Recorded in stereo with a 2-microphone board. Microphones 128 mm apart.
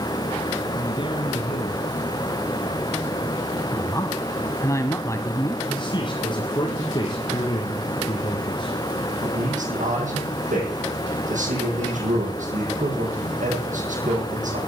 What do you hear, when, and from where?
0.8 s a man speaking: 35° left (ahead or behind), 1.6 m; by 3.4 s 65° left (ahead or behind), 4 m
3.7 s a man speaking: 25° left (ahead or behind), 1.0 m
5.7 s a man speaking: 35° left (ahead or behind), 5 m
9.2 s a man speaking: 80° right, 9 m